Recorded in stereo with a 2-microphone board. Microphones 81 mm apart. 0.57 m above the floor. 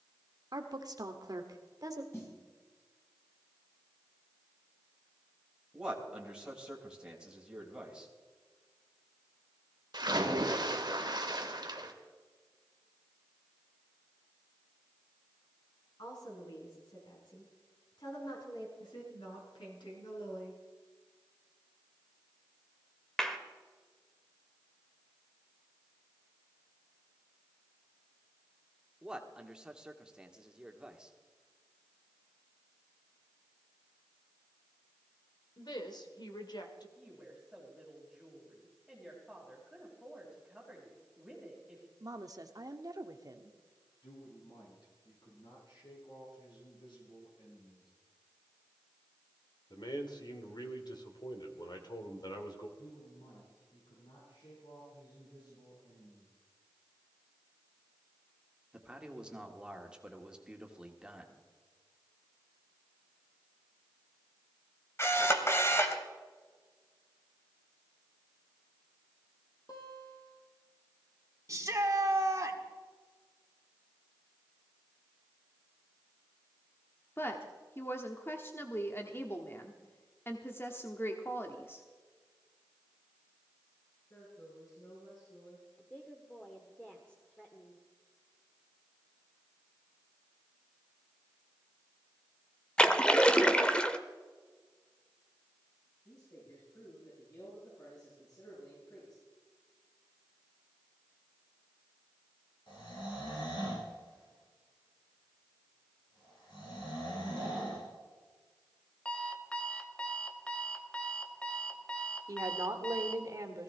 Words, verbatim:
Our bookstall clerk doesn't. What, under such circumstances, is your advice? Also, Louise, said Patsy, tell them not to lay... Is it not painting the lily? What, under such circumstances, is your advice? This he rejected. You wear so little jewelry, and your father could afford to cover you with it if... Mama says I am never with him. Do what he might, he could not shake off his invisible enemies. The man seemed really disappointed when I told him that I was going... Do what he might, he could not shake off his invisible enemies. The patio was not large, but it was beautifully done. But he was unquestionably an able man, and possessed some great qualities. Bertha was no less willing. The baker's boy advanced, threatening. These figures prove that the yield of the furnace is considerably increased. He had not lain in ambush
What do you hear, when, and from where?
0.5 s a woman speaking: 55° right (ahead or behind), 1.6 m; by 2.0 s 45° right (ahead or behind), 1.8 m
2.1 s a snare drum: 30° left (ahead or behind), 3.5 m
5.7 s a man speaking: 10° right (ahead or behind), 3 m
9.9 s a splash: 60° right (ahead or behind), 1.7 m
16.0 s a woman speaking: 60° left (ahead or behind), 6.5 m
18.8 s a woman speaking: 65° left (ahead or behind), 7 m
23.2 s a clap: 5° left (ahead or behind), 1.4 m
29.0 s a man speaking: 10° right (ahead or behind), 1.4 m
35.6 s a woman speaking: 60° left (ahead or behind), 2 m
37.0 s a woman speaking: centre (ahead or behind), 3.5 m
42.0 s a woman speaking: 45° right (ahead or behind), 0.9 m
44.0 s a man speaking: 80° left, 7.5 m
49.7 s a man speaking: 60° left (ahead or behind), 2 m
52.8 s a man speaking: 80° left, 6.5 m
58.7 s a man speaking: 10° right (ahead or behind), 1.7 m
65.0 s a camera shutter: 30° left (ahead or behind), 1.7 m
69.7 s a guitar: 50° left (ahead or behind), 4 m
71.5 s a shout: 40° right (ahead or behind), 2.0 m
77.2 s a woman speaking: 30° left (ahead or behind), 1.1 m
84.1 s a woman speaking: 55° left (ahead or behind), 5.5 m
85.8 s a woman speaking: 15° left (ahead or behind), 1.5 m
92.8 s a splash: 10° left (ahead or behind), 0.9 m
96.0 s a man speaking: 50° left (ahead or behind), 9 m
102.7 s snoring: 85° left, 8.5 m
109.0 s an alarm clock: 15° left (ahead or behind), 1.3 m
112.3 s a woman speaking: 45° right (ahead or behind), 1.6 m